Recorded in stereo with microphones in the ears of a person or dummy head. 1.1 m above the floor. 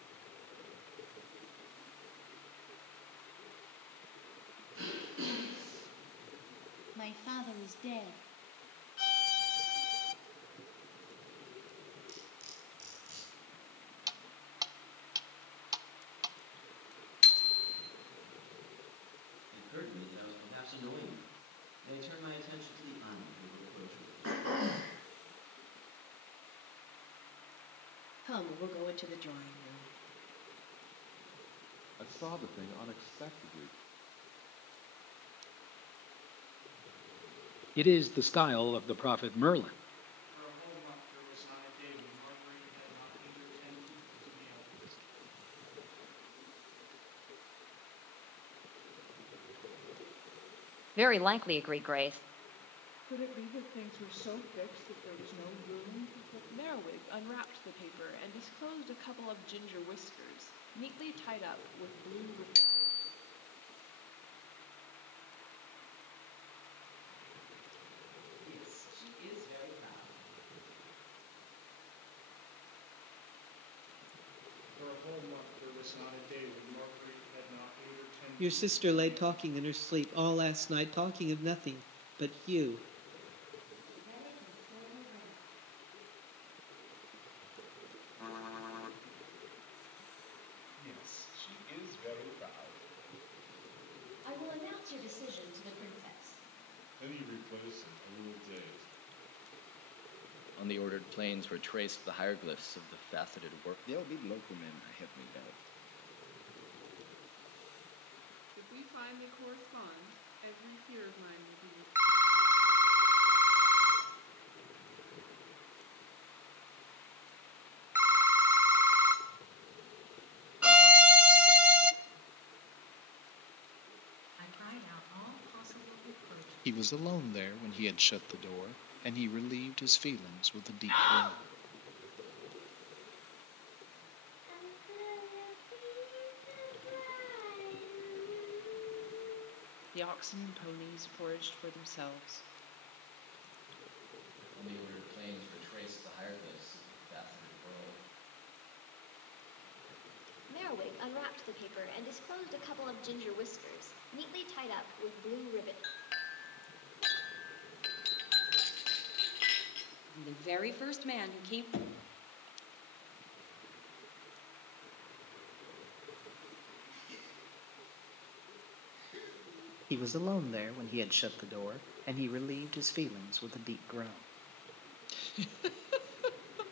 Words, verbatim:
My father is dead. It occurred to me that I was perhaps annoying you, and I turned my attention to the island we were approaching. Come, we'll go into the drawing room. I saw the thing unexpectedly. It is the style of the prophet Merlin. For a whole month, there was not a day when Marguerite had not either ten coupons to mail. Very likely, agreed Grace. Could it be that things were so fixed that there was no room? But Merriwig unwrapped the paper and disclosed a couple of ginger whiskers, neatly tied up with blue ribbon. Yes, she is very proud. For a whole month, there was not a day when Marguerite had not eight or ten... Your sister lay talking in her sleep all last night, talking of nothing but you. Yes, she is very proud. I will announce your decision to the princess. Then he replaced it, a little dazed. On the ordered planes were traced the hieroglyphs of the faceted work. There'll be local men in a heavenly belt. If we finally correspond, every fear of mine will be resolved. He was alone there when he had shut the door, and he relieved his feelings with a deep groan. The oxen and ponies foraged for themselves. On the ordered plains were traced the hieroglyphs of the faceted world. Merriwig unwrapped the paper and disclosed a couple of ginger whiskers, neatly tied up with blue ribbon. The very first man who came... He was alone there when he had shut the door, and he relieved his feelings with a deep groan.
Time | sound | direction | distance
4.8 | throat clearing | 80° right | 7.5 m
7.0 | a man speaking | 50° left (ahead or behind) | 1.7 m
9.0 | a violin | 65° left (ahead or behind) | 0.9 m
12.1 | cutlery clinking | 60° right (ahead or behind) | 4.5 m
14.1 | cutlery clinking | 20° right (ahead or behind) | 0.6 m
17.2 | a bicycle bell | 85° left | 2.5 m
19.5 | a man speaking | 75° right (ahead or behind) | 7 m
24.2 | throat clearing | 80° right | 8 m
28.2 | a woman speaking | 55° left (ahead or behind) | 2.5 m
32.0 | a man speaking | 10° left (ahead or behind) | 1.5 m
37.8 | a man speaking | 15° left (ahead or behind) | 0.6 m
40.3 | a man speaking | 65° right (ahead or behind) | 9 m
44.7 | whispering | 80° right | 0.5 m
51.0 | a woman speaking | 10° right (ahead or behind) | 0.8 m
53.1 | a woman speaking | 45° left (ahead or behind) | 2 m
56.5 | a woman speaking | 70° left (ahead or behind) | 2.5 m
62.5 | a bicycle bell | 35° left (ahead or behind) | 2.5 m
68.4 | a man speaking | 65° right (ahead or behind) | 9 m
74.8 | a man speaking | 55° right (ahead or behind) | 3.5 m
78.4 | a man speaking | 30° right (ahead or behind) | 0.7 m
83.8 | a woman speaking | 40° right (ahead or behind) | 8 m
88.2 | typing on a keyboard | 5° right (ahead or behind) | 2.5 m
90.8 | a man speaking | 15° left (ahead or behind) | 5.5 m
94.2 | a woman speaking | 40° right (ahead or behind) | 6 m
97.0 | a man speaking | 50° right (ahead or behind) | 4 m
100.6 | a man speaking | 55° left (ahead or behind) | 1.0 m
103.8 | a man speaking | 60° left (ahead or behind) | 1.4 m
108.6 | a woman speaking | 75° right (ahead or behind) | 2.5 m
112.0 | a phone ringing | 20° right (ahead or behind) | 1.2 m
120.6 | a violin | centre (ahead or behind) | 0.6 m
124.4 | a woman speaking | 90° right | 4 m
126.7 | a man speaking | 45° left (ahead or behind) | 0.7 m
130.9 | a scream | 40° left (ahead or behind) | 1.6 m
134.5 | singing | 45° left (ahead or behind) | 1.8 m
139.9 | a woman speaking | 85° left | 1.4 m
144.6 | a man speaking | 35° right (ahead or behind) | 6 m
150.5 | a woman speaking | 90° left | 3 m
155.8 | a clink | 75° left (ahead or behind) | 2.5 m
160.1 | a woman speaking | 50° left (ahead or behind) | 2.5 m
161.7 | knocking | 75° left (ahead or behind) | 3 m
166.9 | a gasp | 35° right (ahead or behind) | 7.5 m
169.9 | a man speaking | 10° right (ahead or behind) | 1.0 m
175.1 | a giggle | 35° left (ahead or behind) | 0.9 m